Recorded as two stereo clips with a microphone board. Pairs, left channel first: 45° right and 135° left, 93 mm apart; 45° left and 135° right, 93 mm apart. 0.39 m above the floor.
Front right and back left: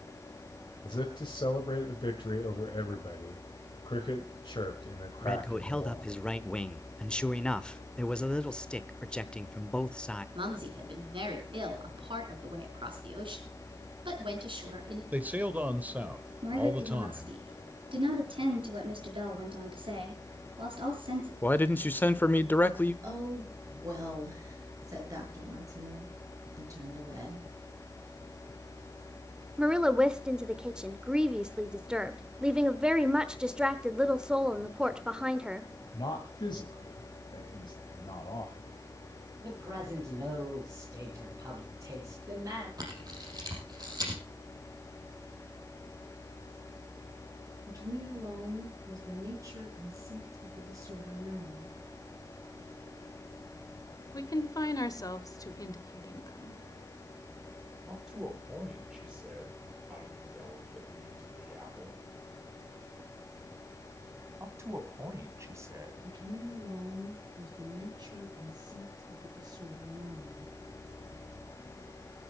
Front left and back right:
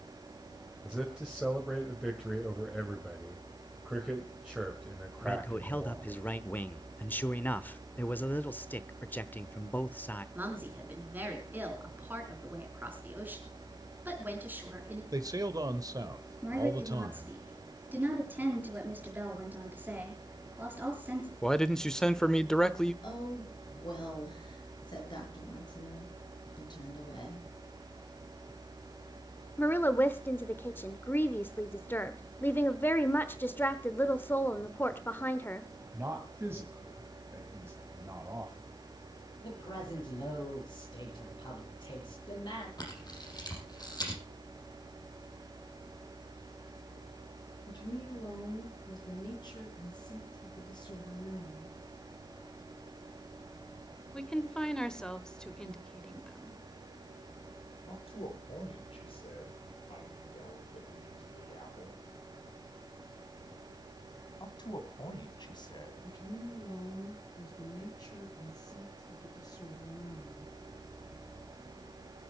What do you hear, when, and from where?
0.8 s a man speaking: 55° right, 2 m
5.2 s a man speaking: 15° left, 0.8 m
10.3 s a woman speaking: 155° left, 5 m
15.1 s a man speaking: 160° right, 1.4 m
16.4 s a woman speaking: 155° left, 5 m
21.4 s a man speaking: 25° right, 0.8 m
23.0 s a woman speaking: 80° left, 7 m
29.6 s a woman speaking: 65° left, 0.8 m
35.9 s a man speaking: 70° right, 2 m
39.4 s a man speaking: 80° left, 9 m
42.8 s a camera shutter: 90° left, 6 m
47.7 s a woman speaking: 85° left, 6 m
54.1 s a woman speaking: 35° right, 1.2 m
57.9 s a man speaking: 55° left, 9 m
64.4 s a man speaking: 75° left, 2.5 m
66.0 s a woman speaking: 90° left, 5.5 m